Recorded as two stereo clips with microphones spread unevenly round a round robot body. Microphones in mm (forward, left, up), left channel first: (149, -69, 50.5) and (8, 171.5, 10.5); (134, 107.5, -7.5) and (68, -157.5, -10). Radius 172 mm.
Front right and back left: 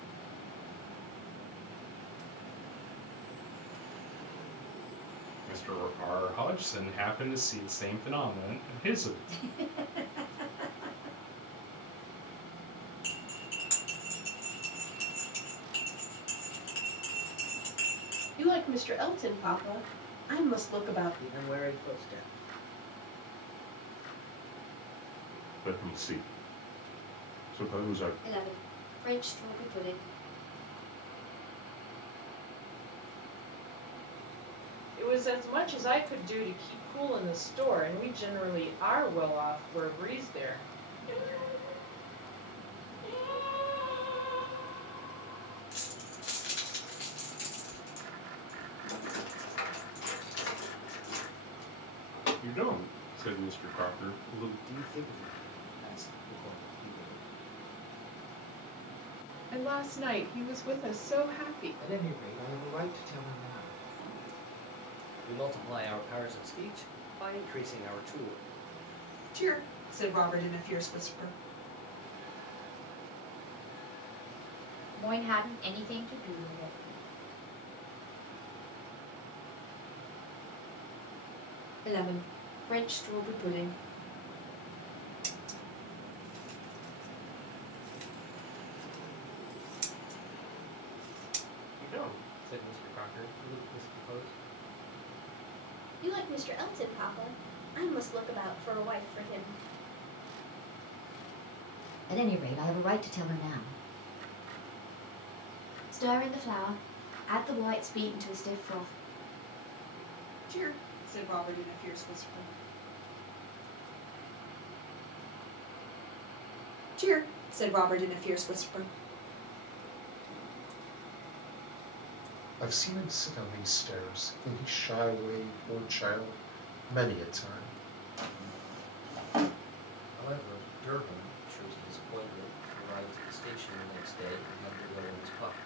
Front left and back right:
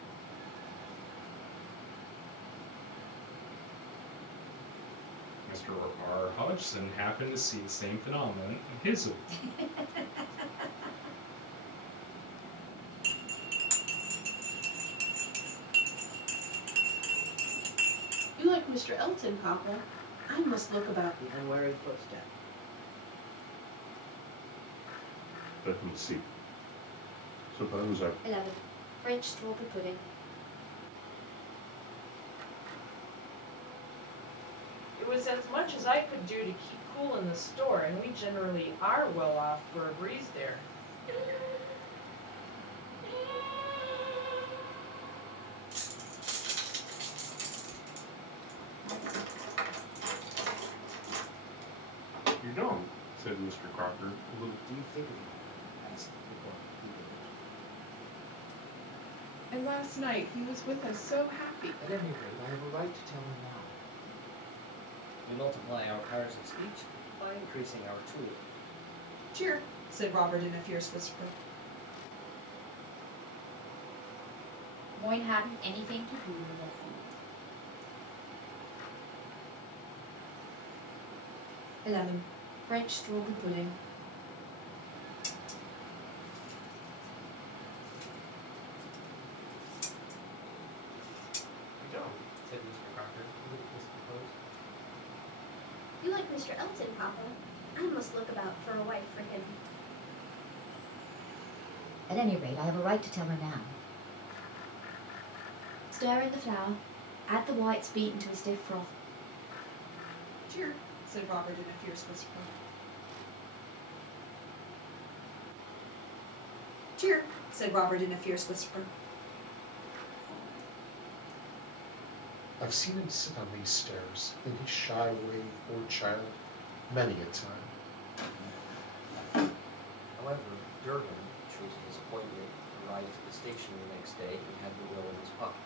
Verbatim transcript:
Mister R. Hodgson happened to see the same phenomenon in his week. You like Mister Elton, Papa? I must look about me unwary footstep. Let me see. Suppose I... Eleven. French strawberry pudding. It was as much as I could do to keep cool in the store, and we generally are well off for a breeze there. You don't, said Mister Crocker. What do you think of that? Asked the clerk eagerly. And last night he was with us so happy. At any rate, I have a right to tell him now. We multiply our powers of speech by increasing our tool. Cheer, said Robert in a fierce whisper. Moyne hadn't anything to do with it. Eleven. French strawberry pudding. You don't, said Mister Crocker, a little discomposed. You like Mister Elton, Papa? I must look about for a wife for him. At any rate, I have a right to tell her now. Stir in the flour. Add the whites beaten to a stiff froth. Cheer, said Robert in a fierce whisper. Cheer, said Robert in a fierce whisper. I've seen him sit on these stairs in his shy way, poor child, many a time. However, Durban, to his disappointment, arrived at the station the next day and had the will in his pocket.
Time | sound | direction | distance
5.5 | a man speaking | 25° left | 1.8 m
9.3 | a giggle | 145° right | 1.2 m
13.0 | cutlery clinking | 110° right | 1.0 m
18.4 | a woman speaking | 125° right | 1.4 m
21.2 | a man speaking | 75° right | 0.9 m
25.6 | a man speaking | 25° left | 1.2 m
28.2 | a woman speaking | 70° right | 1.7 m
35.0 | a woman speaking | 100° left | 1.0 m
41.1 | singing | 130° right | 0.6 m
45.7 | keys jangling | 100° right | 0.7 m
52.4 | a man speaking | 25° right | 1.2 m
54.7 | a man speaking | 20° left | 0.9 m
59.5 | a woman speaking | 40° left | 1.5 m
61.8 | a woman speaking | 150° right | 1.3 m
65.2 | a man speaking | 50° left | 0.9 m
69.3 | a woman speaking | 75° right | 2 m
75.0 | a woman speaking | 100° right | 1.6 m
81.8 | a woman speaking | 120° right | 1.1 m
85.2 | scissors | 80° left | 1.5 m
91.8 | a man speaking | 160° left | 0.9 m
96.0 | a woman speaking | 100° left | 1.0 m
102.1 | a woman speaking | 20° right | 1.2 m
105.9 | a woman speaking | 95° right | 1.1 m
110.5 | a woman speaking | 110° right | 1.1 m
117.0 | a woman speaking | 90° left | 1.0 m
122.6 | a man speaking | 20° left | 1.7 m
128.2 | a drawer | 50° left | 1.0 m
130.2 | a man speaking | 45° right | 1.7 m